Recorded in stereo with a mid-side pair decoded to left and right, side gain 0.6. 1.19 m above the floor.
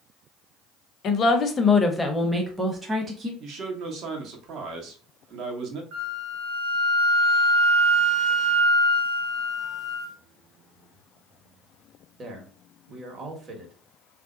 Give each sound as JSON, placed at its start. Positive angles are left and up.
{"t": 1.0, "sound": "a woman speaking", "azimuth_deg": 55, "distance_m": 0.8}
{"t": 3.4, "sound": "a man speaking", "azimuth_deg": -60, "distance_m": 1.2}
{"t": 5.9, "sound": "a flute", "azimuth_deg": -55, "distance_m": 1.4}
{"t": 12.2, "sound": "a man speaking", "azimuth_deg": -45, "distance_m": 1.3}